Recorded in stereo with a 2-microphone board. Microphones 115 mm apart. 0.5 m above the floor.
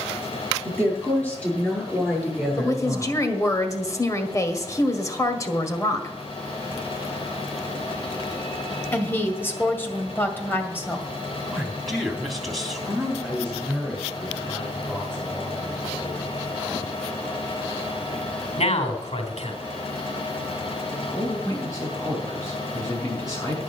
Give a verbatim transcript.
They, of course, did not lie together. But with his jeering words and sneering face, he was as hard to her as a rock. And he, the scourged one, thought to hide himself. My dear Mister Scrooge. I was nourished with my thoughts of all. Now, cried the cat. All acquaintance of Oliver's, as had been decided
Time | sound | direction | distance
0.7 | a woman speaking | 20° left (ahead or behind) | 7 m
2.6 | a woman speaking | 30° left (ahead or behind) | 1.8 m
8.9 | a woman speaking | 20° left (ahead or behind) | 2 m
11.5 | a man speaking | centre (ahead or behind) | 3 m
13.2 | a man speaking | 10° left (ahead or behind) | 6.5 m
18.6 | a man speaking | 70° left (ahead or behind) | 3 m
21.1 | a man speaking | 25° left (ahead or behind) | 7 m